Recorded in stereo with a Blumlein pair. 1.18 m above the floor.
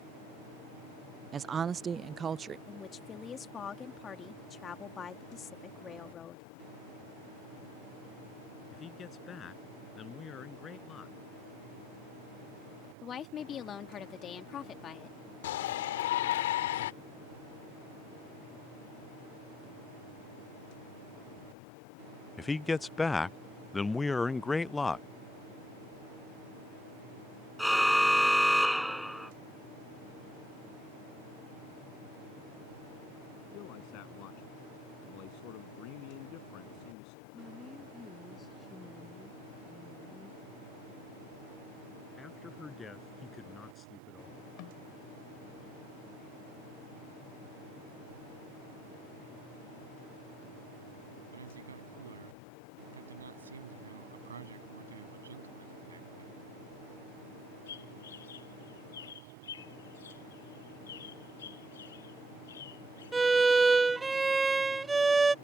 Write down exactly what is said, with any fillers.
as honesty and culture, in which Phileas Fogg and party travel by the Pacific Railroad. If he gets back, then we are in great luck. The wife may be alone part of the day and profit by it. If he gets back, then we are in great luck. Still I sat watching, while a sort of dreamy indifference seems... My name is Jane. After her death, he could not sleep at all.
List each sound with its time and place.
1.3 s a woman speaking: 20° right
2.7 s a woman speaking: 20° left
8.7 s a man speaking: 25° left
13.0 s a woman speaking: 25° left
15.4 s a shout: 55° left
22.4 s a man speaking: 10° left
27.6 s a car horn: straight ahead
33.5 s a man speaking: 40° left
37.3 s a woman speaking: 15° left
42.2 s a man speaking: 15° left
44.6 s a snare drum: 40° left
51.3 s a man speaking: 70° right
57.7 s a bird: 65° left
63.1 s a violin: 10° right